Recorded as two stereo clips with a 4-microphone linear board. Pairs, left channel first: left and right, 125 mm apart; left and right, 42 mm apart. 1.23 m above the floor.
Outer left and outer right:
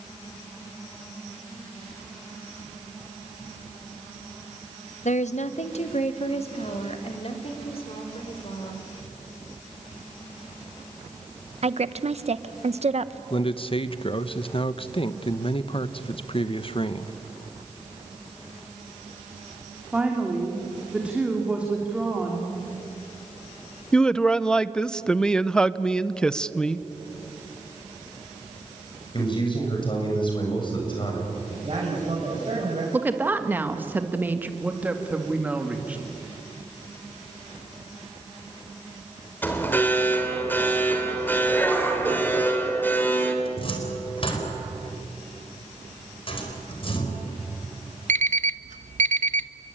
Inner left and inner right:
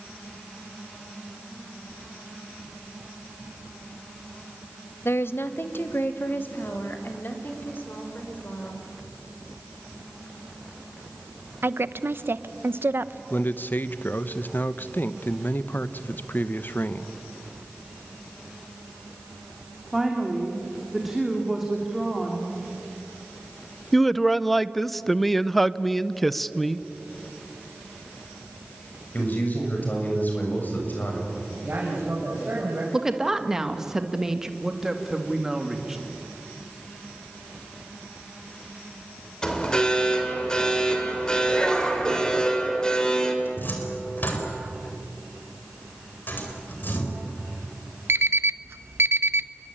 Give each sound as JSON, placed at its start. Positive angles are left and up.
{"t": 5.0, "sound": "a woman speaking", "side_deg": 70, "distance_m": 0.8}
{"t": 11.6, "sound": "a woman speaking", "side_deg": -60, "distance_m": 0.9}
{"t": 13.3, "sound": "a man speaking", "side_deg": 45, "distance_m": 1.0}
{"t": 19.9, "sound": "a woman speaking", "side_deg": -10, "distance_m": 3.0}
{"t": 23.9, "sound": "a man speaking", "side_deg": 5, "distance_m": 0.6}
{"t": 29.1, "sound": "a man speaking", "side_deg": 40, "distance_m": 7.5}
{"t": 31.6, "sound": "a man speaking", "side_deg": -45, "distance_m": 6.5}
{"t": 32.9, "sound": "a woman speaking", "side_deg": -15, "distance_m": 1.5}
{"t": 34.6, "sound": "a man speaking", "side_deg": -10, "distance_m": 2.5}
{"t": 39.4, "sound": "an alarm", "side_deg": 15, "distance_m": 3.0}
{"t": 43.5, "sound": "a cupboard door", "side_deg": 45, "distance_m": 4.5}
{"t": 48.1, "sound": "an alarm clock", "side_deg": -75, "distance_m": 0.9}